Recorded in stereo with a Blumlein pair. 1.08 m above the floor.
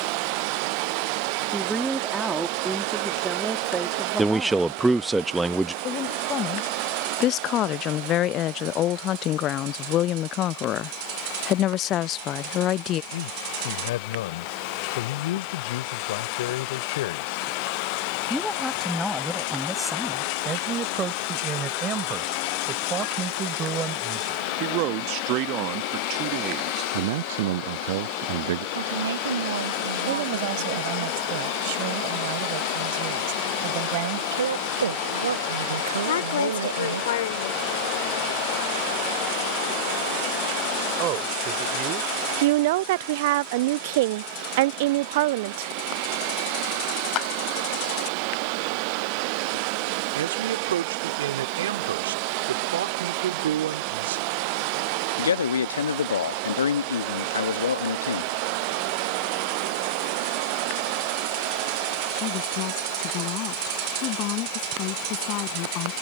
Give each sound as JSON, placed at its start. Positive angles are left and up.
{"t": 1.5, "sound": "a woman speaking", "azimuth_deg": -10}
{"t": 4.2, "sound": "a man speaking", "azimuth_deg": -5}
{"t": 5.8, "sound": "a woman speaking", "azimuth_deg": 30}
{"t": 7.2, "sound": "a woman speaking", "azimuth_deg": 35}
{"t": 13.1, "sound": "a man speaking", "azimuth_deg": 55}
{"t": 18.3, "sound": "a woman speaking", "azimuth_deg": 5}
{"t": 20.4, "sound": "a man speaking", "azimuth_deg": -25}
{"t": 24.6, "sound": "a man speaking", "azimuth_deg": -40}
{"t": 26.9, "sound": "a man speaking", "azimuth_deg": -55}
{"t": 28.8, "sound": "a woman speaking", "azimuth_deg": -70}
{"t": 30.1, "sound": "a woman speaking", "azimuth_deg": -50}
{"t": 34.3, "sound": "a woman speaking", "azimuth_deg": -70}
{"t": 36.0, "sound": "a woman speaking", "azimuth_deg": 55}
{"t": 41.0, "sound": "a man speaking", "azimuth_deg": -40}
{"t": 42.4, "sound": "a woman speaking", "azimuth_deg": -50}
{"t": 47.1, "sound": "a clap", "azimuth_deg": 35}
{"t": 50.1, "sound": "a man speaking", "azimuth_deg": -60}
{"t": 55.2, "sound": "a man speaking", "azimuth_deg": 65}
{"t": 62.1, "sound": "a woman speaking", "azimuth_deg": 40}